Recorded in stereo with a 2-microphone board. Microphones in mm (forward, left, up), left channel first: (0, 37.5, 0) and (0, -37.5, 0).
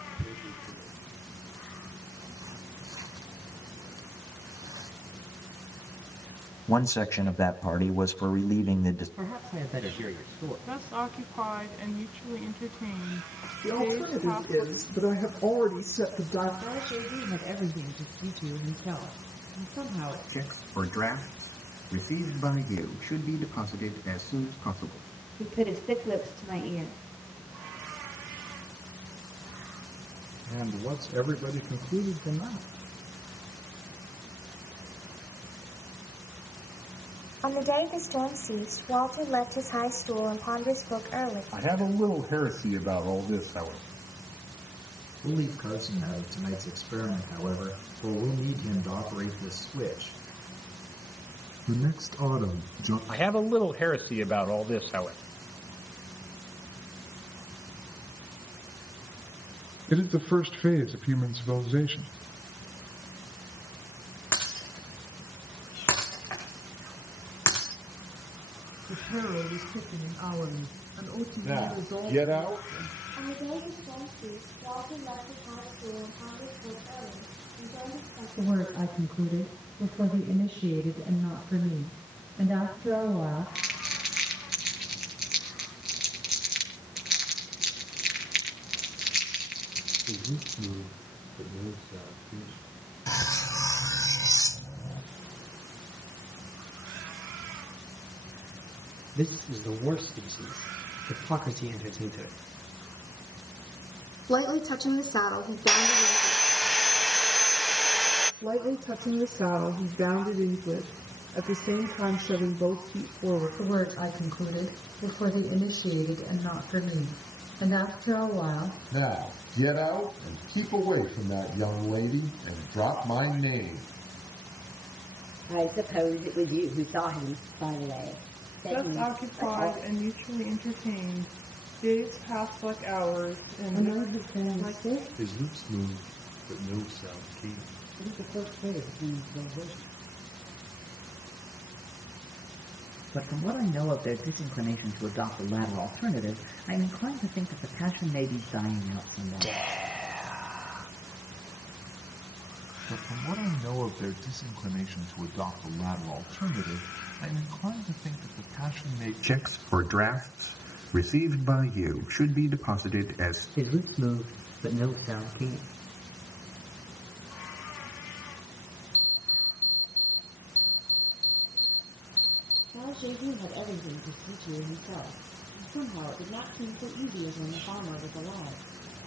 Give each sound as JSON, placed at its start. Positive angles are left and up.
{"t": 0.2, "sound": "tearing paper", "side_deg": -55, "distance_m": 3.0}
{"t": 6.7, "sound": "a man speaking", "side_deg": 45, "distance_m": 1.7}
{"t": 9.2, "sound": "a man speaking", "side_deg": -35, "distance_m": 2.0}
{"t": 10.7, "sound": "a woman speaking", "side_deg": -15, "distance_m": 1.9}
{"t": 13.6, "sound": "a woman speaking", "side_deg": 35, "distance_m": 5.0}
{"t": 16.6, "sound": "a woman speaking", "side_deg": -30, "distance_m": 6.5}
{"t": 20.3, "sound": "a man speaking", "side_deg": 40, "distance_m": 3.0}
{"t": 25.4, "sound": "a woman speaking", "side_deg": -5, "distance_m": 5.5}
{"t": 30.5, "sound": "a man speaking", "side_deg": -50, "distance_m": 4.0}
{"t": 37.4, "sound": "a woman speaking", "side_deg": 40, "distance_m": 1.3}
{"t": 41.5, "sound": "a man speaking", "side_deg": -50, "distance_m": 1.6}
{"t": 45.2, "sound": "a man speaking", "side_deg": -40, "distance_m": 8.0}
{"t": 51.7, "sound": "a man speaking", "side_deg": -55, "distance_m": 3.0}
{"t": 53.1, "sound": "a man speaking", "side_deg": 15, "distance_m": 1.0}
{"t": 59.9, "sound": "a man speaking", "side_deg": -15, "distance_m": 3.0}
{"t": 64.3, "sound": "breaking glass", "side_deg": 30, "distance_m": 8.5}
{"t": 68.9, "sound": "a woman speaking", "side_deg": -60, "distance_m": 2.5}
{"t": 71.4, "sound": "a man speaking", "side_deg": -35, "distance_m": 5.5}
{"t": 73.2, "sound": "a woman speaking", "side_deg": -10, "distance_m": 9.0}
{"t": 78.4, "sound": "a woman speaking", "side_deg": -15, "distance_m": 5.5}
{"t": 83.5, "sound": "crumpling", "side_deg": -5, "distance_m": 6.5}
{"t": 90.1, "sound": "a man speaking", "side_deg": -20, "distance_m": 6.5}
{"t": 93.1, "sound": "cutlery clinking", "side_deg": 50, "distance_m": 1.0}
{"t": 99.2, "sound": "a man speaking", "side_deg": -10, "distance_m": 6.0}
{"t": 104.3, "sound": "a woman speaking", "side_deg": 65, "distance_m": 2.5}
{"t": 105.7, "sound": "sawing", "side_deg": 0, "distance_m": 0.5}
{"t": 108.4, "sound": "a woman speaking", "side_deg": -45, "distance_m": 3.5}
{"t": 113.6, "sound": "a woman speaking", "side_deg": 65, "distance_m": 4.5}
{"t": 118.9, "sound": "a man speaking", "side_deg": 75, "distance_m": 5.0}
{"t": 125.5, "sound": "a woman speaking", "side_deg": -20, "distance_m": 5.5}
{"t": 128.7, "sound": "a woman speaking", "side_deg": 25, "distance_m": 5.5}
{"t": 133.7, "sound": "a woman speaking", "side_deg": 40, "distance_m": 8.0}
{"t": 135.2, "sound": "a man speaking", "side_deg": 5, "distance_m": 5.0}
{"t": 138.0, "sound": "a man speaking", "side_deg": -20, "distance_m": 5.5}
{"t": 143.1, "sound": "a man speaking", "side_deg": 25, "distance_m": 4.5}
{"t": 149.4, "sound": "whispering", "side_deg": -10, "distance_m": 1.1}
{"t": 152.9, "sound": "a man speaking", "side_deg": -10, "distance_m": 2.5}
{"t": 159.2, "sound": "a man speaking", "side_deg": -45, "distance_m": 1.6}
{"t": 163.6, "sound": "a man speaking", "side_deg": -25, "distance_m": 3.0}
{"t": 168.9, "sound": "an alarm clock", "side_deg": 60, "distance_m": 1.2}
{"t": 172.7, "sound": "a woman speaking", "side_deg": 80, "distance_m": 7.0}